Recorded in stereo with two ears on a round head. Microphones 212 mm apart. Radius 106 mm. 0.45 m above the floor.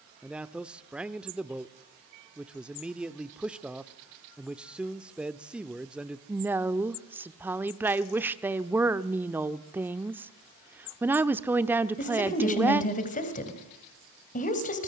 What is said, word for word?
and Athos sprang into the boat, which was immediately pushed off, and which soon sped seawards under... No, said Polly, but I wish they were mean old things. When I was going down to this play a, a duet... This is a condition known to have existed. Here's just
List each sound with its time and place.
0.2 s a man speaking: 5° right (ahead or behind), 0.8 m
6.3 s a woman speaking: 10° right (ahead or behind), 0.7 m
12.0 s a woman speaking: 35° left (ahead or behind), 3 m